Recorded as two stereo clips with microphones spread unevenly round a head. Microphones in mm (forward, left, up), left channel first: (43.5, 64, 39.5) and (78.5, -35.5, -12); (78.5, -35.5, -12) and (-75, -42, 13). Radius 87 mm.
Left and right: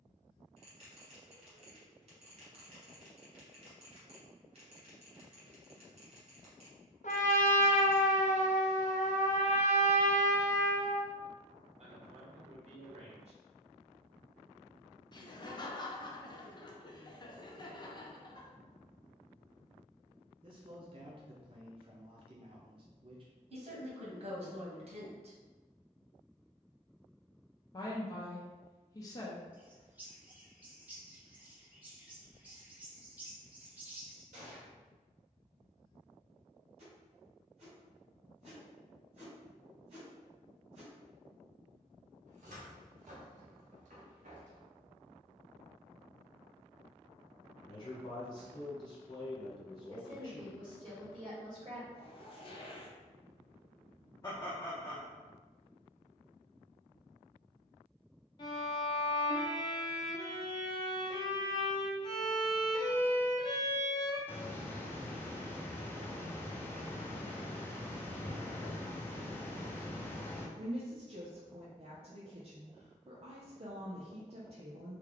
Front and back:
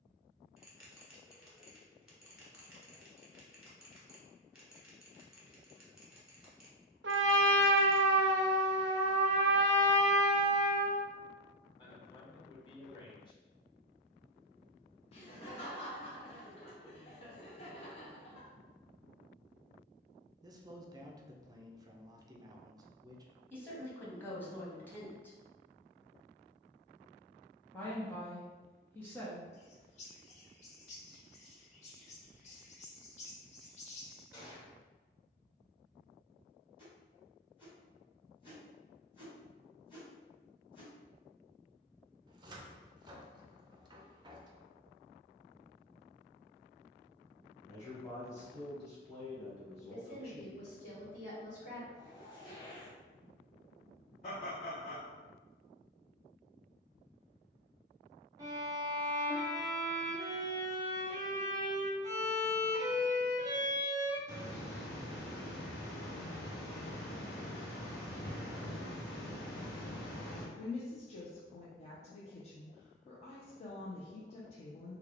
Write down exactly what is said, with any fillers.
Uh, one would be ranked. This slows down to the plane from lofty mountains, which He certainly couldn't go as Lord Lieutenant. By and by, he said, measured by the skill displayed and the This result interview was achieved. still of the utmost gravity. When Missus Joseph went back to the kitchen, her eyes fell on the heaped up table and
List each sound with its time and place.
0.6 s a bell: 115° right, 1.4 m
7.0 s a trumpet: 160° left, 0.5 m
11.8 s a man speaking: 55° right, 1.4 m
15.1 s laughter: 55° left, 0.8 m
20.4 s a man speaking: 140° right, 0.5 m
23.5 s a woman speaking: 75° right, 1.4 m
27.7 s a woman speaking: 85° left, 0.7 m
29.5 s a bird: 30° left, 1.0 m
34.3 s a gunshot: 65° right, 1.3 m
36.8 s a whoosh: 45° right, 1.8 m
42.3 s a cupboard door: 125° right, 0.5 m
47.7 s a man speaking: 75° left, 1.4 m
49.8 s a woman speaking: 25° right, 1.9 m
51.9 s a zipper: 70° left, 0.8 m
54.2 s laughter: 65° left, 1.0 m
58.4 s a violin: 120° left, 0.6 m
64.3 s a hiss: 40° left, 0.9 m
70.6 s a woman speaking: 35° right, 0.7 m